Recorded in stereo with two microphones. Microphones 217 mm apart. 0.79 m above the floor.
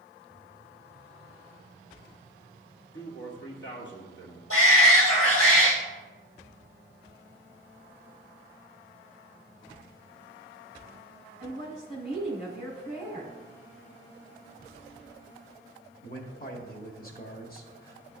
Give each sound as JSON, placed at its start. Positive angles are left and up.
{"t": 2.9, "sound": "a man speaking", "side_deg": 55, "distance_m": 2.0}
{"t": 4.5, "sound": "a shout", "side_deg": 85, "distance_m": 3.5}
{"t": 11.4, "sound": "a woman speaking", "side_deg": 30, "distance_m": 3.5}
{"t": 16.0, "sound": "a man speaking", "side_deg": 45, "distance_m": 1.6}